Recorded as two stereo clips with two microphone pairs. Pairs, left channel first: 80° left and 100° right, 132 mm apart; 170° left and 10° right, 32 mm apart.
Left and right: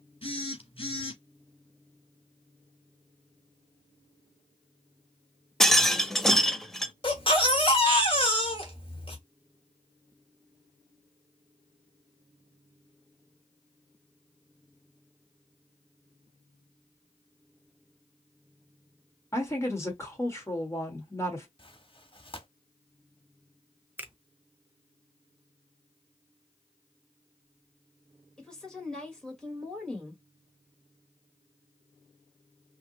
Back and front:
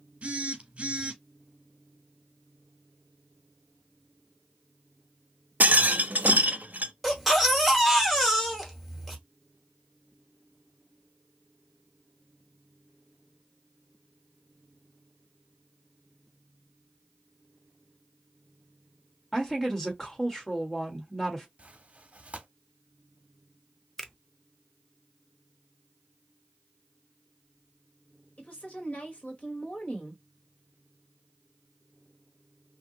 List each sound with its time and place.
0.2 s a phone buzzing: 35° left, 0.9 m
5.6 s a rattle: 10° right, 0.5 m
7.0 s a baby crying: 80° left, 1.1 m
19.3 s a woman speaking: 110° left, 1.3 m
21.6 s tearing paper: 30° left, 0.7 m
24.0 s a finger snap: 140° right, 0.6 m
28.4 s a woman speaking: 165° left, 1.6 m